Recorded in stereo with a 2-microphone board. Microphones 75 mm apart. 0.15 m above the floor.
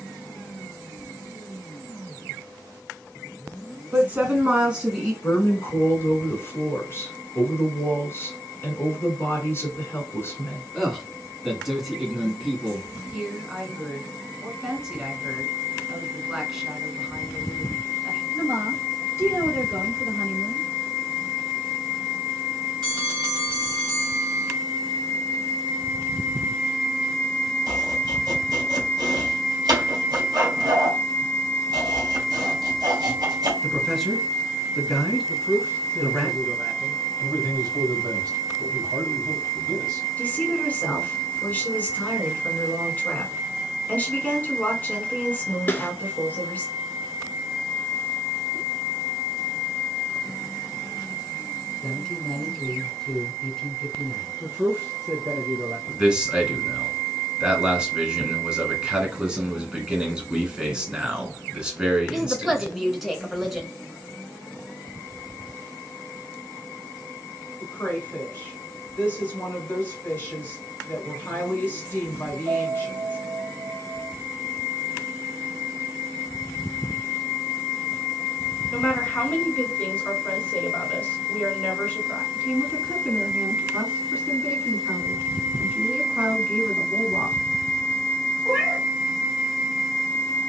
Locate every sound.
3.9 s a woman speaking: 25° right (ahead or behind), 1.1 m; by 5.1 s 10° right (ahead or behind), 1.2 m
5.2 s a woman speaking: 35° left (ahead or behind), 1.2 m
10.7 s a man speaking: centre (ahead or behind), 1.2 m
13.1 s a woman speaking: 5° right (ahead or behind), 1.2 m
18.3 s a woman speaking: 35° right (ahead or behind), 2 m
22.8 s a bell: 65° right (ahead or behind), 2.0 m
27.7 s chopping: 55° right (ahead or behind), 2 m
33.6 s a man speaking: centre (ahead or behind), 1.8 m
35.3 s a man speaking: 35° right (ahead or behind), 1.5 m
37.2 s a man speaking: 45° right (ahead or behind), 2.5 m
40.2 s a woman speaking: 25° left (ahead or behind), 1.4 m
45.7 s a snare drum: 25° left (ahead or behind), 0.6 m
51.8 s a man speaking: 10° left (ahead or behind), 1.2 m
54.4 s a man speaking: 30° right (ahead or behind), 2.5 m
55.9 s a man speaking: 10° right (ahead or behind), 1.2 m
62.1 s a woman speaking: centre (ahead or behind), 1.2 m
67.6 s a woman speaking: 25° left (ahead or behind), 1.6 m
72.5 s a piano: 30° right (ahead or behind), 1.3 m
78.7 s a woman speaking: 20° left (ahead or behind), 1.4 m
82.3 s a woman speaking: 15° right (ahead or behind), 1.5 m
88.5 s a cat meowing: 20° right (ahead or behind), 1.6 m